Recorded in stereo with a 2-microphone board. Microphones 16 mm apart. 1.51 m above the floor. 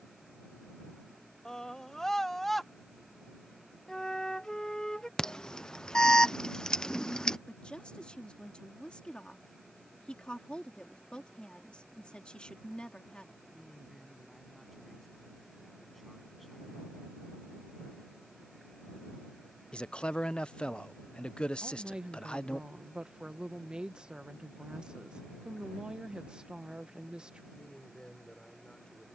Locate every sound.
1.4 s a scream: 40° left (ahead or behind); by 2.7 s 10° left (ahead or behind)
3.9 s a flute: 35° left (ahead or behind)
5.2 s an alarm: 40° left (ahead or behind)
7.5 s a woman speaking: 85° left
13.5 s a man speaking: 5° left (ahead or behind)
19.7 s a man speaking: 75° left (ahead or behind)
21.6 s a woman speaking: 65° right (ahead or behind)
27.5 s a man speaking: 65° left (ahead or behind)